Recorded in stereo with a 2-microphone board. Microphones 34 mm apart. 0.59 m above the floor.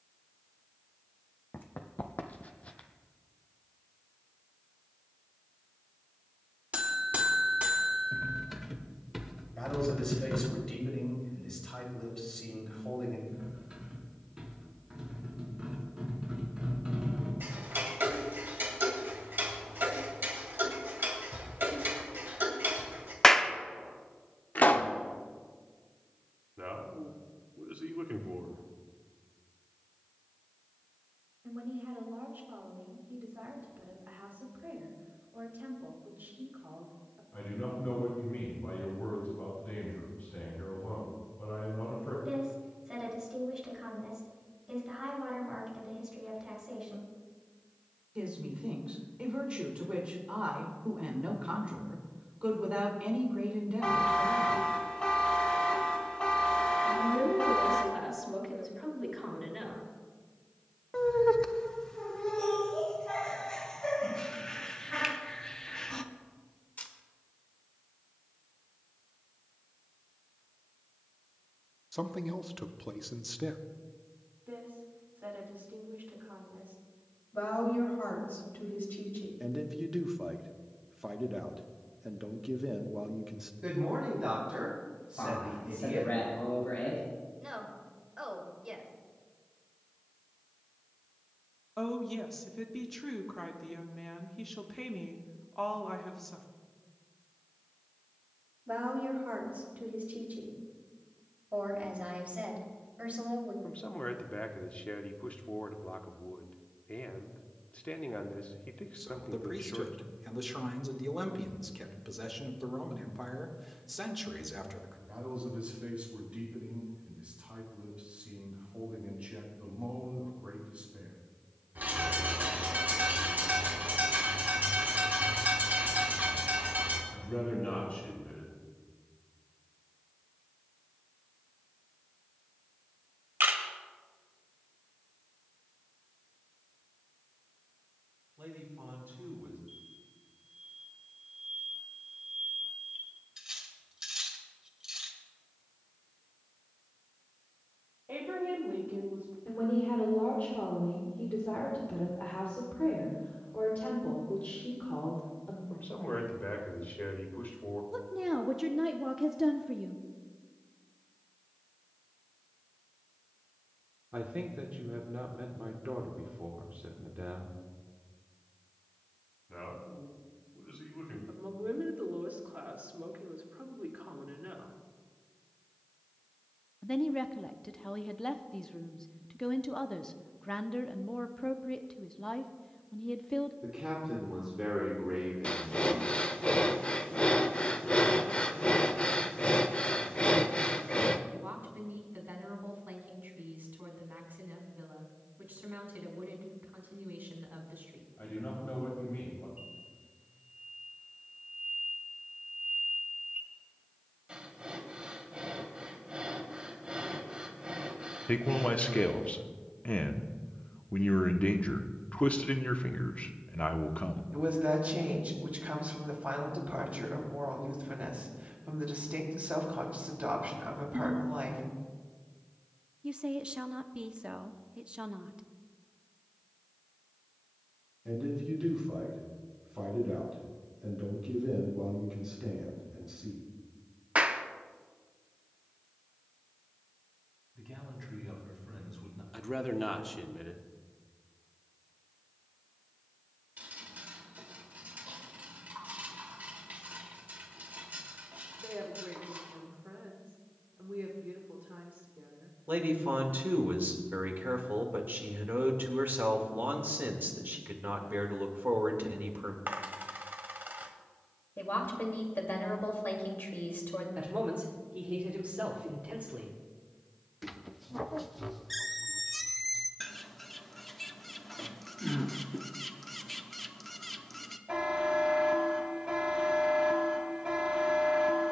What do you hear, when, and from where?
1.5 s running footsteps: 60° left (ahead or behind), 1.2 m; by 2.9 s 25° left (ahead or behind), 0.8 m
6.7 s a buzzer: 40° right (ahead or behind), 2 m
8.1 s cutlery clinking: 10° right (ahead or behind), 0.9 m
9.6 s a man speaking: 15° left (ahead or behind), 2.5 m
13.3 s cutlery clinking: 25° right (ahead or behind), 4 m
17.4 s ticking: 80° right, 2 m
23.2 s a clap: 10° left (ahead or behind), 0.6 m
24.6 s a pop: 50° left (ahead or behind), 0.7 m
26.6 s a man speaking: 45° right (ahead or behind), 1.8 m
31.4 s a woman speaking: 70° right (ahead or behind), 3 m
37.3 s a man speaking: 75° left (ahead or behind), 6.5 m
42.2 s a woman speaking: 15° right (ahead or behind), 5.5 m
48.1 s a woman speaking: 35° right (ahead or behind), 2.5 m
53.8 s a buzzer: 25° left (ahead or behind), 1.9 m
56.8 s a woman speaking: centre (ahead or behind), 3 m
60.9 s laughter: 20° left (ahead or behind), 0.6 m
65.0 s a finger snap: 15° right (ahead or behind), 0.7 m
66.8 s a camera shutter: 45° left (ahead or behind), 0.9 m
71.9 s a man speaking: centre (ahead or behind), 0.7 m
74.5 s a woman speaking: 70° right (ahead or behind), 3.5 m
77.3 s a woman speaking: 75° left (ahead or behind), 2.5 m
79.4 s a man speaking: 10° right (ahead or behind), 0.9 m
83.6 s a man speaking: 30° right (ahead or behind), 4.5 m
85.2 s a man speaking: 70° left (ahead or behind), 2.5 m
87.4 s a woman speaking: 20° right (ahead or behind), 2 m
91.8 s a woman speaking: 5° left (ahead or behind), 1.0 m
98.7 s a woman speaking: 50° right (ahead or behind), 3 m
101.5 s a woman speaking: 40° right (ahead or behind), 2.5 m
103.6 s a man speaking: 40° left (ahead or behind), 0.9 m
109.0 s a man speaking: 5° right (ahead or behind), 1.3 m
115.1 s a man speaking: 35° right (ahead or behind), 5.5 m
121.8 s a bird: 60° right (ahead or behind), 3 m
127.1 s a man speaking: 35° left (ahead or behind), 6 m
133.4 s a camera shutter: 80° right, 1.2 m
138.4 s a man speaking: 75° right (ahead or behind), 4 m
139.7 s an explosion: 10° right (ahead or behind), 2.5 m
143.4 s cutlery clinking: 15° right (ahead or behind), 1.4 m
148.1 s a woman speaking: 75° right (ahead or behind), 3.5 m
149.4 s a woman speaking: 55° left (ahead or behind), 2 m
155.7 s a man speaking: 60° left (ahead or behind), 2.5 m
157.9 s a woman speaking: 10° right (ahead or behind), 0.7 m
164.1 s a man speaking: 45° right (ahead or behind), 1.1 m
169.5 s a man speaking: 30° left (ahead or behind), 4.5 m
171.3 s a woman speaking: 50° right (ahead or behind), 1.8 m
176.8 s a woman speaking: 20° left (ahead or behind), 0.6 m
183.6 s a man speaking: 15° right (ahead or behind), 2 m
185.4 s breathing: 35° left (ahead or behind), 0.6 m
191.3 s a woman speaking: 65° right (ahead or behind), 4 m
198.2 s a man speaking: 65° left (ahead or behind), 3 m
199.6 s an explosion: 40° right (ahead or behind), 1.4 m
204.3 s breathing: 30° right (ahead or behind), 1.7 m
208.3 s a man speaking: 40° left (ahead or behind), 0.8 m
214.3 s a woman speaking: 45° right (ahead or behind), 3 m
220.9 s a ringtone: 50° right (ahead or behind), 2.5 m
223.0 s a woman speaking: 25° right (ahead or behind), 0.6 m
228.1 s a man speaking: 15° right (ahead or behind), 6.5 m
234.2 s a clap: 40° right (ahead or behind), 0.7 m
237.6 s a man speaking: 5° right (ahead or behind), 4.5 m
239.3 s a man speaking: 5° left (ahead or behind), 0.9 m
243.6 s dripping: 55° right (ahead or behind), 2 m
248.6 s a woman speaking: 60° right (ahead or behind), 1.4 m
252.7 s a man speaking: 65° right (ahead or behind), 1.6 m
259.7 s a dropped coin: 65° right (ahead or behind), 1.1 m
261.6 s a woman speaking: 70° left (ahead or behind), 2 m
264.1 s a man speaking: 45° right (ahead or behind), 2 m
267.4 s a squeak: centre (ahead or behind), 0.6 m
270.0 s a bird: 10° left (ahead or behind), 0.6 m
274.7 s a buzzer: 30° right (ahead or behind), 2 m